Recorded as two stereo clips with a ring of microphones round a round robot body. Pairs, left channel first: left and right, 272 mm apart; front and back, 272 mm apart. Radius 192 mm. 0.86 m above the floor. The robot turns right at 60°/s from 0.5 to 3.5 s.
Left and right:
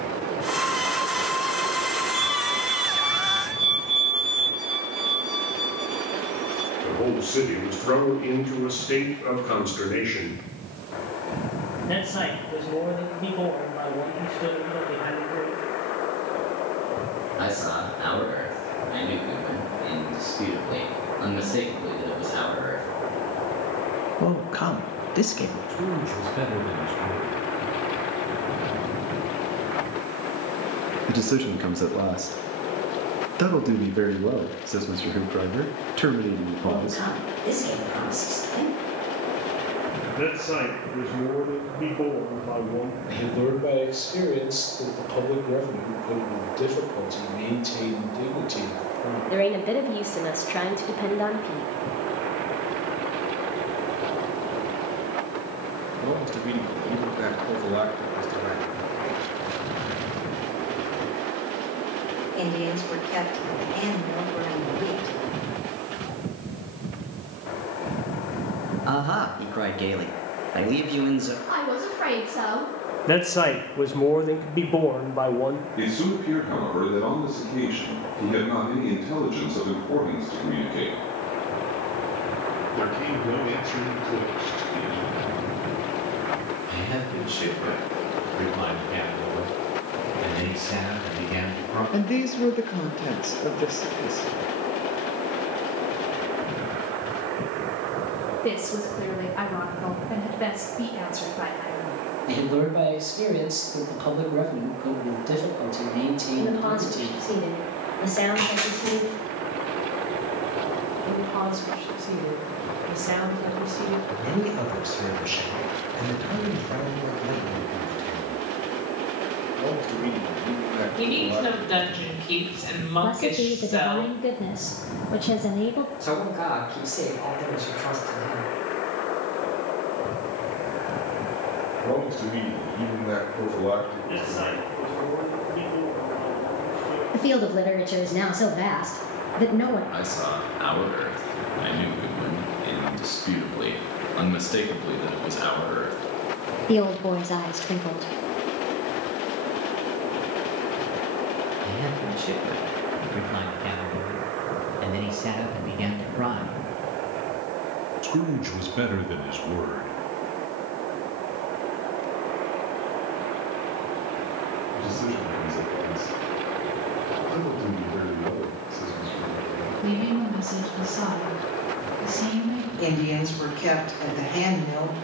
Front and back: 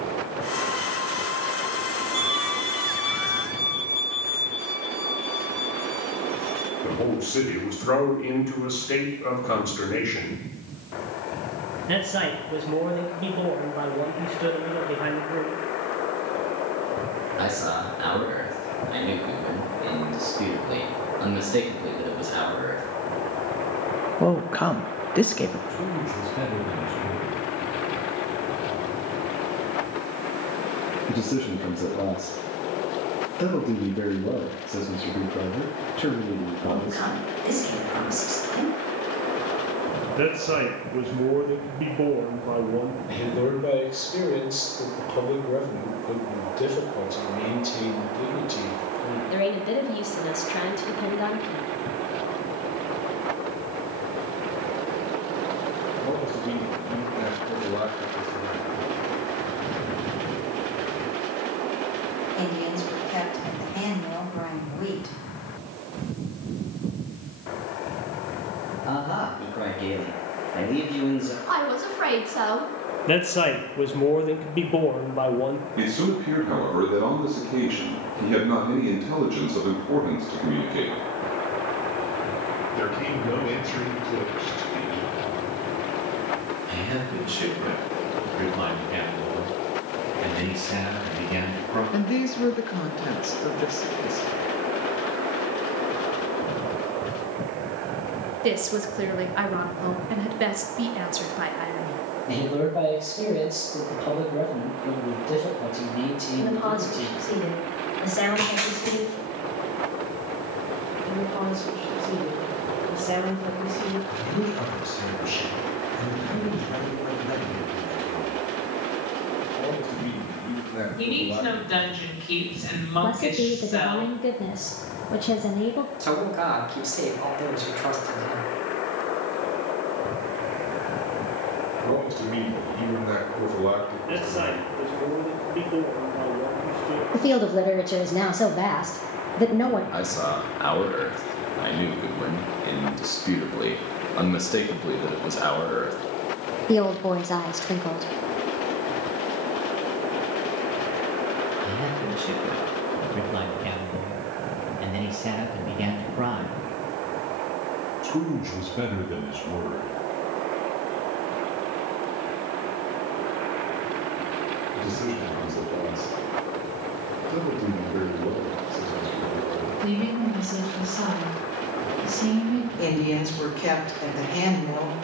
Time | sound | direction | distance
2.1 | a violin | 100° left | 3.5 m
6.8 | a man speaking | 45° left | 2 m
11.9 | a man speaking | 165° left | 1.2 m
17.4 | a man speaking | 155° right | 1.2 m
24.2 | a woman speaking | 85° left | 0.6 m
25.7 | a man speaking | 70° right | 0.8 m
31.1 | a man speaking | 70° right | 0.8 m
36.6 | a woman speaking | 165° right | 3 m
40.2 | a man speaking | 170° left | 0.6 m
43.1 | a man speaking | 40° left | 3.5 m
49.3 | a woman speaking | 10° left | 0.9 m
56.0 | a man speaking | 65° right | 0.9 m
62.3 | a woman speaking | 5° left | 3.5 m
68.9 | a man speaking | 65° right | 0.9 m
71.5 | a woman speaking | 150° right | 0.8 m
73.1 | a man speaking | 30° left | 0.6 m
75.8 | a man speaking | 155° left | 1.3 m
82.8 | a man speaking | 15° left | 1.8 m
86.7 | a man speaking | 145° right | 3.5 m
91.9 | a woman speaking | 30° left | 0.9 m
98.4 | a woman speaking | 170° left | 0.7 m
102.3 | a man speaking | 85° right | 1.7 m
106.4 | a woman speaking | 35° left | 3.5 m
108.2 | tearing paper | 135° right | 0.6 m
111.1 | a woman speaking | 105° right | 1.0 m
114.1 | a man speaking | 30° right | 2 m
119.6 | a man speaking | 50° right | 1.2 m
121.0 | a woman speaking | 20° left | 3 m
123.0 | a woman speaking | 45° left | 0.7 m
126.0 | a man speaking | 165° left | 1.8 m
131.8 | a man speaking | 175° left | 3 m
134.1 | a man speaking | 125° left | 1.5 m
137.1 | a woman speaking | 70° left | 0.6 m
139.9 | a man speaking | 75° left | 1.1 m
146.7 | a woman speaking | 60° left | 0.5 m
151.6 | a man speaking | 130° right | 0.6 m
158.0 | a man speaking | 105° right | 0.6 m
164.7 | a man speaking | 155° right | 2.5 m
169.8 | a woman speaking | 135° right | 1.8 m
172.8 | a woman speaking | 50° left | 3 m